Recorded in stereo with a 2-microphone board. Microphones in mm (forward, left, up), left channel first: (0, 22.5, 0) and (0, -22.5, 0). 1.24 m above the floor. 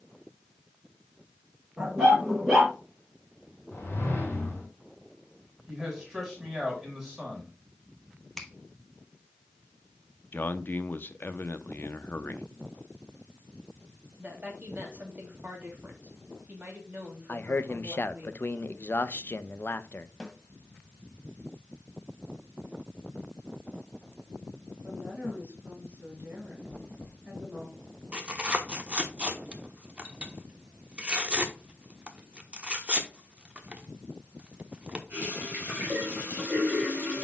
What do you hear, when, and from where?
1.8 s a dog barking: 10° right (ahead or behind), 5 m
3.7 s a whoosh: 50° left (ahead or behind), 3.5 m
5.7 s a man speaking: 10° right (ahead or behind), 5 m
8.4 s a finger snap: 10° left (ahead or behind), 1.1 m
10.3 s a man speaking: 45° left (ahead or behind), 0.7 m
14.2 s a woman speaking: 40° right (ahead or behind), 3 m
17.3 s a man speaking: 45° left (ahead or behind), 0.6 m
20.2 s a snare drum: 10° left (ahead or behind), 1.2 m
24.8 s a woman speaking: 35° right (ahead or behind), 5.5 m
26.7 s chewing: 45° left (ahead or behind), 1.8 m
28.1 s tearing paper: 25° right (ahead or behind), 1.0 m
35.1 s a running tap: 30° right (ahead or behind), 5.5 m